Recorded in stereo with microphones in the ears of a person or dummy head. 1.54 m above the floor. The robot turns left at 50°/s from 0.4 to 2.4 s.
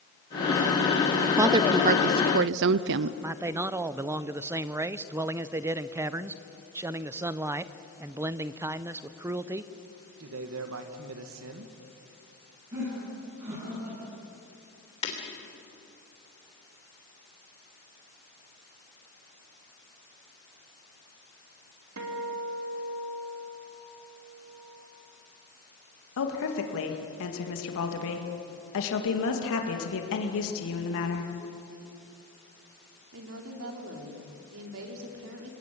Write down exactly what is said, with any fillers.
Father could work to support his own family. Might they not all belong to the same race, dwelling as they did in caverns, shunning the sunlight, and blending kindness with cruelty? Do they thereby commit a sin? Oh, perfectly, answered Mister Balderby. I shall be most happy to be of any use to you in the matter.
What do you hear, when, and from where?
1.4 s a woman speaking: 15° right, 0.6 m; by 3.1 s 70° right, 0.6 m
3.2 s a man speaking: 15° right (ahead or behind), 0.5 m
10.2 s a man speaking: 80° right, 1.8 m
12.7 s laughter: 40° right (ahead or behind), 9.5 m
15.0 s breaking glass: 30° left (ahead or behind), 3 m
22.0 s a guitar: 75° right (ahead or behind), 3 m
26.2 s a woman speaking: 70° left (ahead or behind), 2 m
33.1 s a woman speaking: 75° right (ahead or behind), 3.5 m